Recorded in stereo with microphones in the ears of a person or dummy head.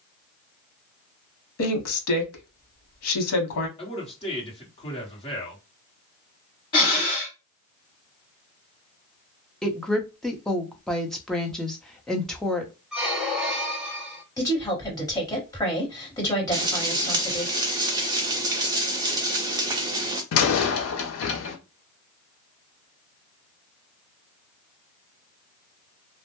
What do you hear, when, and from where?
1.6 s a woman speaking: 80° left, 0.9 m
3.8 s a man speaking: 25° left (ahead or behind), 1.1 m
6.7 s breathing: 25° left (ahead or behind), 1.2 m
9.6 s a woman speaking: 5° left (ahead or behind), 0.5 m
12.9 s a squeak: centre (ahead or behind), 0.7 m
14.4 s a woman speaking: 20° left (ahead or behind), 1.3 m
16.5 s frying: 20° right (ahead or behind), 0.5 m
20.3 s a door slam: 75° left (ahead or behind), 0.6 m